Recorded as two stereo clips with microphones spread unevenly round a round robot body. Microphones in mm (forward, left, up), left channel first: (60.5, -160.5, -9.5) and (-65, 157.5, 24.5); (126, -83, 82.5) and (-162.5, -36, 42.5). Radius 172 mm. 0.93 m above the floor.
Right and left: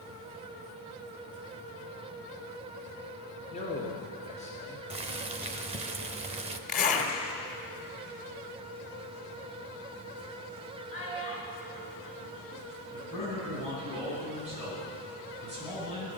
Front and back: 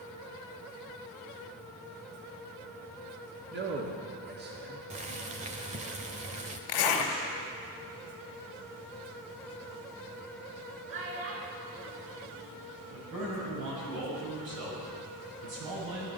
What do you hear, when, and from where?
3.5 s a man speaking: 140° right, 2.5 m; by 4.8 s 135° right, 1.8 m
4.9 s boiling: 110° left, 0.7 m
6.7 s a zipper: 5° right, 2.5 m
10.9 s a child speaking: 140° right, 6 m
12.9 s a man speaking: 175° right, 7 m